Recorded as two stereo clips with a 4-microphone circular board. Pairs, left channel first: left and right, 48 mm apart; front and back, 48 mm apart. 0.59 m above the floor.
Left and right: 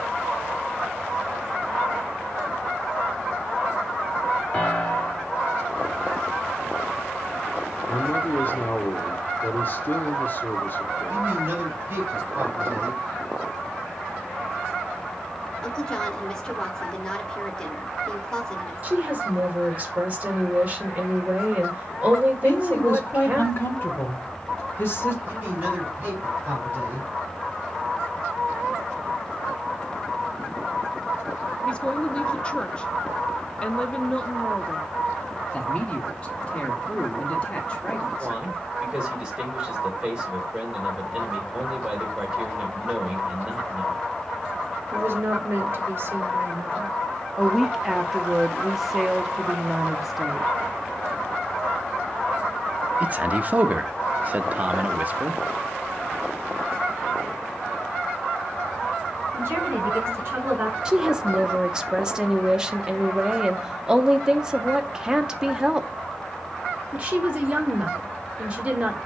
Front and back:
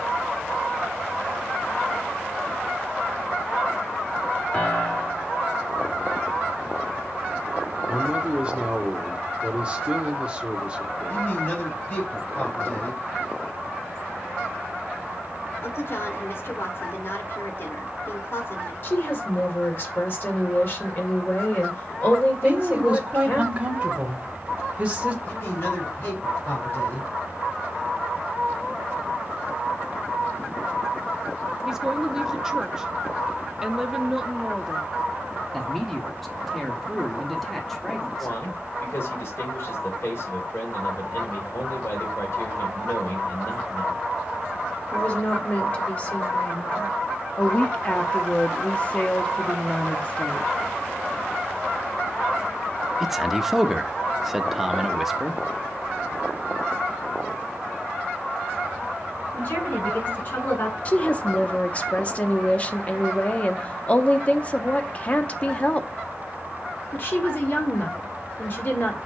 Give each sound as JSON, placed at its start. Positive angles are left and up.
{"t": 4.5, "sound": "a piano", "azimuth_deg": 40, "distance_m": 1.6}
{"t": 7.9, "sound": "a man speaking", "azimuth_deg": 115, "distance_m": 1.1}
{"t": 11.1, "sound": "a man speaking", "azimuth_deg": -45, "distance_m": 3.0}
{"t": 15.6, "sound": "a woman speaking", "azimuth_deg": 20, "distance_m": 1.6}
{"t": 18.8, "sound": "a woman speaking", "azimuth_deg": -35, "distance_m": 1.8}
{"t": 22.4, "sound": "a woman speaking", "azimuth_deg": 115, "distance_m": 1.4}
{"t": 25.2, "sound": "a man speaking", "azimuth_deg": -35, "distance_m": 4.0}
{"t": 31.6, "sound": "a woman speaking", "azimuth_deg": 115, "distance_m": 0.6}
{"t": 35.5, "sound": "a man speaking", "azimuth_deg": 80, "distance_m": 0.9}
{"t": 38.2, "sound": "a man speaking", "azimuth_deg": -20, "distance_m": 2.5}
{"t": 44.9, "sound": "a woman speaking", "azimuth_deg": -55, "distance_m": 1.6}
{"t": 47.4, "sound": "a woman speaking", "azimuth_deg": -5, "distance_m": 0.7}
{"t": 53.0, "sound": "a man speaking", "azimuth_deg": -100, "distance_m": 0.6}
{"t": 59.3, "sound": "a woman speaking", "azimuth_deg": -50, "distance_m": 4.5}
{"t": 60.9, "sound": "a woman speaking", "azimuth_deg": -25, "distance_m": 0.7}
{"t": 66.9, "sound": "a woman speaking", "azimuth_deg": -30, "distance_m": 1.5}